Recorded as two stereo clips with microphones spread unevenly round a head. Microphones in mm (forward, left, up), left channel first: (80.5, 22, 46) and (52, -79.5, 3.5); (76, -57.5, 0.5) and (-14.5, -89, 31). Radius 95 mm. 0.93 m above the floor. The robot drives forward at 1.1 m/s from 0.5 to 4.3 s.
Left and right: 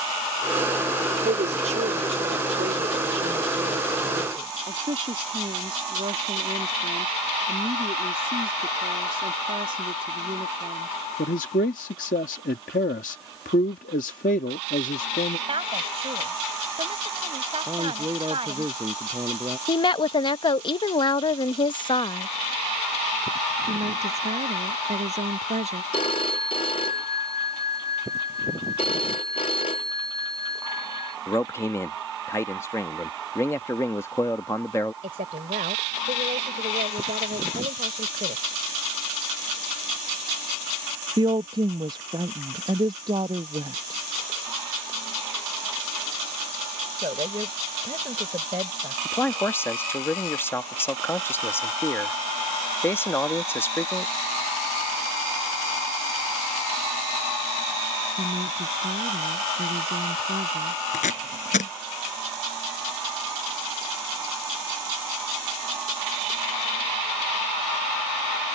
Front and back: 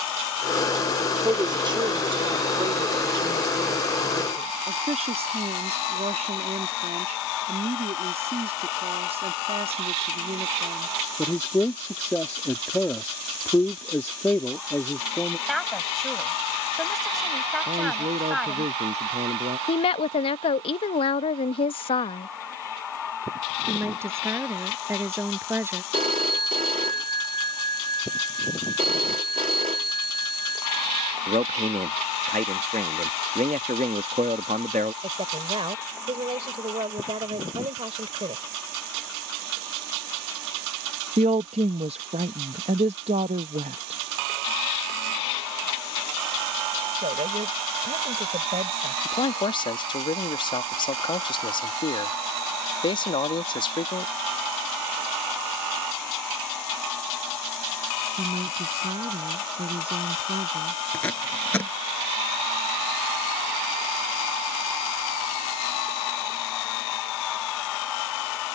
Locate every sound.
1.2 s a woman speaking: 105° right; by 4.6 s 150° right
4.7 s a woman speaking: 145° right
11.2 s a man speaking: 100° left
15.5 s a woman speaking: 70° right
17.7 s a man speaking: 175° right
19.7 s a woman speaking: 25° left
23.7 s a woman speaking: 100° right
25.9 s a phone ringing: 140° left
31.3 s a man speaking: 155° left
35.0 s a woman speaking: 145° right
41.2 s a woman speaking: 150° right
47.0 s a woman speaking: 170° right
49.0 s a man speaking: straight ahead
58.2 s a woman speaking: 150° right
60.9 s tape being pulled: 105° left